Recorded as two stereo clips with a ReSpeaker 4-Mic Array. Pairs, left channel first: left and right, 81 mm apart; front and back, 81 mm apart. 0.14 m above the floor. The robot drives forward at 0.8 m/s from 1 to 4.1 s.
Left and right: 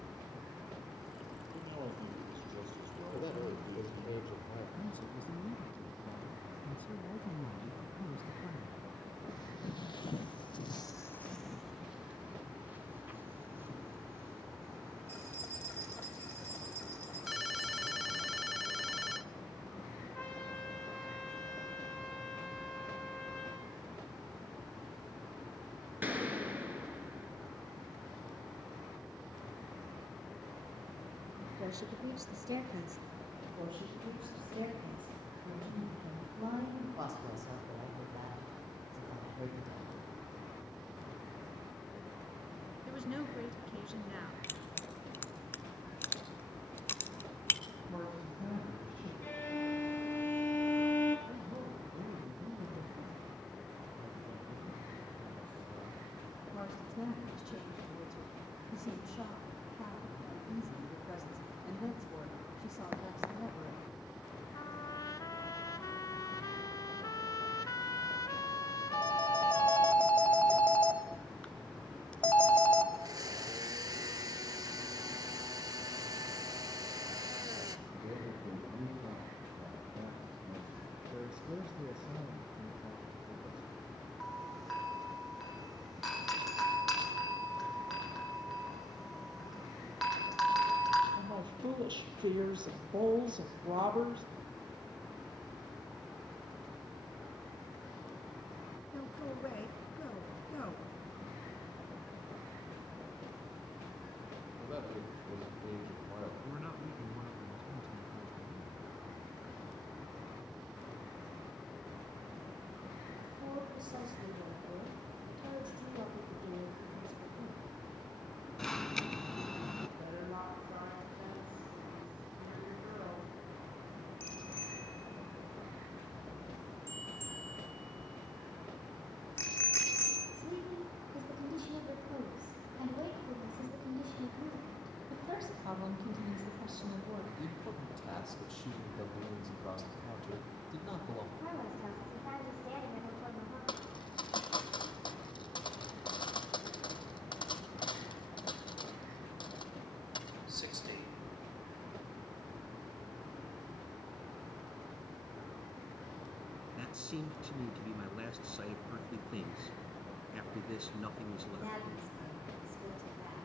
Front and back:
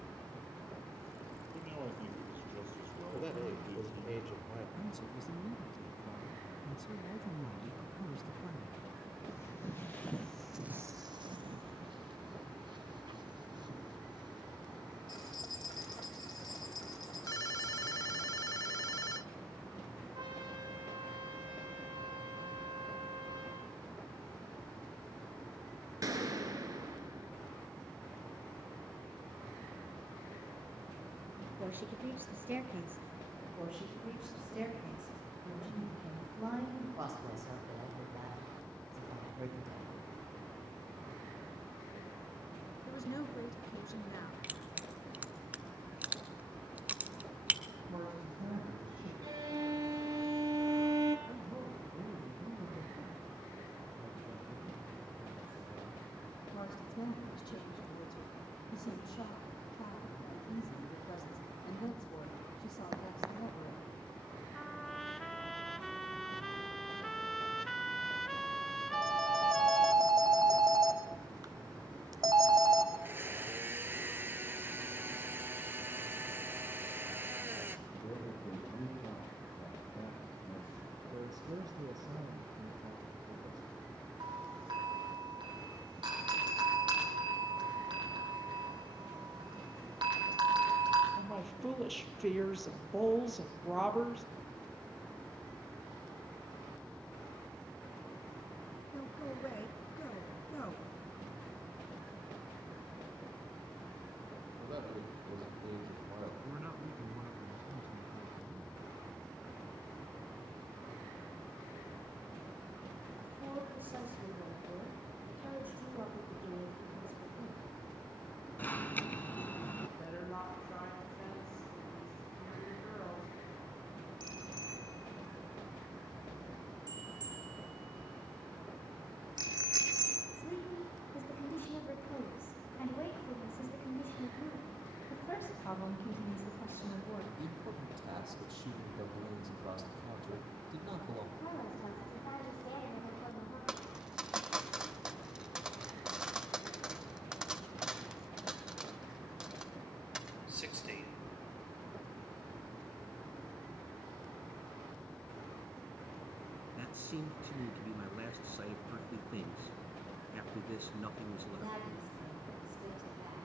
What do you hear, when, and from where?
1.5 s a man speaking: 105° right, 4 m; by 4.1 s 130° right, 5 m
3.1 s a man speaking: 75° left, 3 m; by 4.7 s 95° left, 3 m
4.8 s a man speaking: 75° left, 1.0 m
9.3 s footsteps: 55° left, 1.5 m; by 16.0 s 150° right, 5 m
15.1 s keys jangling: 25° left, 4 m
17.3 s a ringtone: 5° right, 0.6 m
20.1 s a trumpet: 165° left, 9 m
26.0 s a gunshot: 155° right, 2.5 m
31.5 s a woman speaking: 120° right, 2.0 m
33.4 s a woman speaking: 100° right, 9 m
37.0 s a woman speaking: 135° right, 9 m
42.9 s a woman speaking: 15° right, 2.5 m
44.4 s crushing: 125° left, 0.8 m
47.9 s a woman speaking: 160° right, 8.5 m
49.2 s a violin: 150° left, 2 m
51.3 s a man speaking: 110° right, 4.5 m
56.5 s a woman speaking: 10° right, 6 m
62.9 s a crack: 150° right, 1.3 m
64.5 s a trumpet: 85° left, 0.9 m
68.9 s a phone ringing: 160° left, 1.2 m
72.9 s a blender: 120° right, 1.2 m
77.9 s a man speaking: 50° right, 6 m
81.1 s a man speaking: 165° right, 2 m
84.2 s a doorbell: straight behind, 7.5 m
91.2 s a woman speaking: 90° right, 3 m
98.9 s a man speaking: 35° left, 1.8 m
104.6 s a man speaking: 165° right, 5.5 m
106.4 s a man speaking: 155° right, 1.4 m
113.2 s a woman speaking: 115° right, 7 m
118.6 s an alarm: 10° left, 1.0 m
120.0 s a woman speaking: 80° right, 8 m
124.2 s a bicycle bell: 150° left, 5.5 m
130.4 s a woman speaking: 65° right, 7 m
135.1 s a woman speaking: 60° right, 6 m
137.4 s a man speaking: 170° left, 5.5 m
141.4 s a woman speaking: 20° right, 7 m
143.7 s a dropped coin: 100° left, 1.4 m
150.5 s a man speaking: 110° right, 3.5 m
156.8 s a man speaking: 150° right, 1.3 m
161.6 s a woman speaking: 150° right, 10 m